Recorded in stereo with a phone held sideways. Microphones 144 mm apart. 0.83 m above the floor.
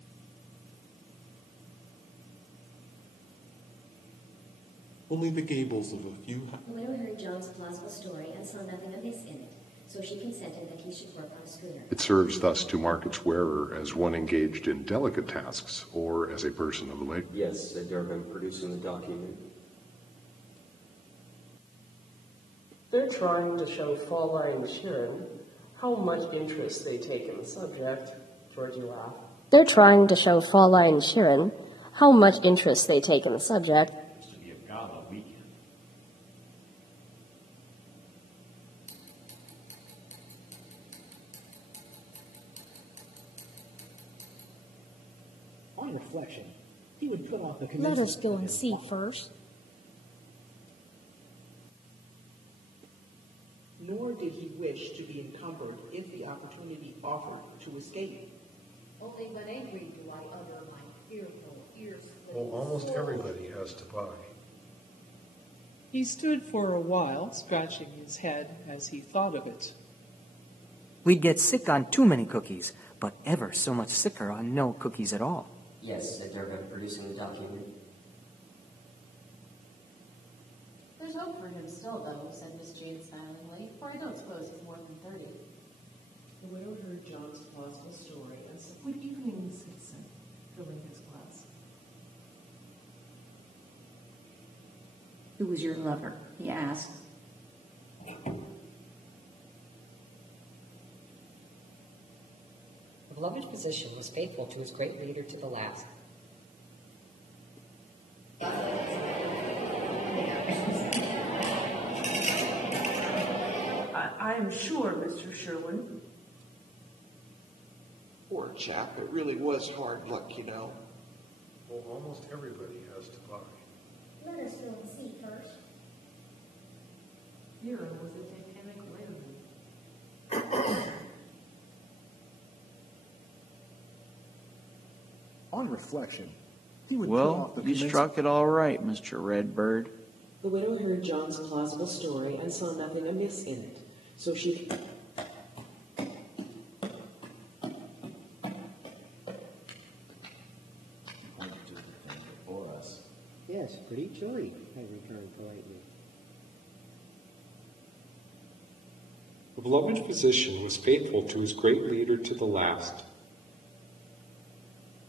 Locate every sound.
5.1 s a man speaking: 75° left (ahead or behind), 2 m; by 6.6 s 50° left (ahead or behind), 2.5 m
6.7 s a woman speaking: 60° left (ahead or behind), 9 m
11.9 s a man speaking: 5° left (ahead or behind), 1.6 m
17.3 s a man speaking: 25° left (ahead or behind), 3.5 m
22.9 s a woman speaking: 30° left (ahead or behind), 3.5 m
29.5 s a woman speaking: 30° left (ahead or behind), 0.7 m
34.1 s a man speaking: 60° left (ahead or behind), 6 m
38.9 s ticking: 55° left (ahead or behind), 6 m
45.8 s a man speaking: 80° right, 2 m
47.8 s a woman speaking: 45° left (ahead or behind), 0.9 m
53.8 s a woman speaking: 50° right (ahead or behind), 3.5 m
59.0 s a woman speaking: 80° left, 3 m
62.3 s a man speaking: 5° left (ahead or behind), 4 m
65.9 s a woman speaking: 60° left (ahead or behind), 1.3 m
71.0 s a man speaking: 15° left (ahead or behind), 0.7 m
75.8 s a man speaking: 30° left (ahead or behind), 7.5 m
81.0 s a woman speaking: 25° left (ahead or behind), 6 m
86.4 s a woman speaking: 60° left (ahead or behind), 4.5 m
88.8 s a woman speaking: 5° left (ahead or behind), 7.5 m
95.4 s a woman speaking: 15° right (ahead or behind), 2.0 m
98.0 s a squeak: 55° left (ahead or behind), 2 m
103.1 s a man speaking: 50° right (ahead or behind), 3.5 m
108.4 s a dropped coin: 55° left (ahead or behind), 6.5 m
113.9 s a woman speaking: 15° left (ahead or behind), 5 m
118.3 s a woman speaking: 45° right (ahead or behind), 3 m
121.7 s a man speaking: 5° left (ahead or behind), 5 m
124.2 s a woman speaking: 80° left, 4.5 m
127.6 s a woman speaking: 5° left (ahead or behind), 7.5 m
130.3 s throat clearing: 50° left (ahead or behind), 3 m
135.5 s a man speaking: 25° left (ahead or behind), 1.5 m
137.1 s a man speaking: 5° left (ahead or behind), 0.6 m
140.4 s a woman speaking: 40° right (ahead or behind), 3 m
144.7 s running footsteps: 40° left (ahead or behind), 4 m; by 152.2 s 30° left (ahead or behind), 8 m
151.2 s a man speaking: 40° right (ahead or behind), 5.5 m
153.5 s a man speaking: 80° right, 1.8 m
159.6 s a man speaking: 60° right (ahead or behind), 2.5 m